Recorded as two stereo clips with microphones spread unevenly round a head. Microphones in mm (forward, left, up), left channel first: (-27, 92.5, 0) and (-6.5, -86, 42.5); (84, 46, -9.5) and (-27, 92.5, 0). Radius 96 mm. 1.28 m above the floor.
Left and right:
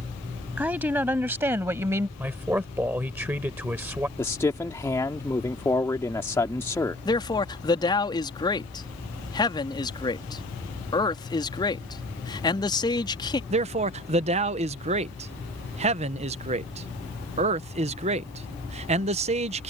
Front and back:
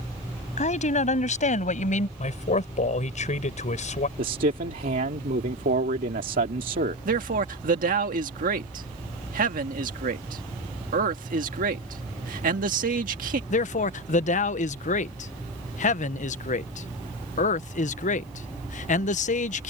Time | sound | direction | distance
0.6 | a woman speaking | 5° right | ?
2.2 | a man speaking | 5° right | ?
4.2 | a man speaking | 175° left | ?
7.0 | a man speaking | 165° left | ?
13.5 | a man speaking | 20° right | ?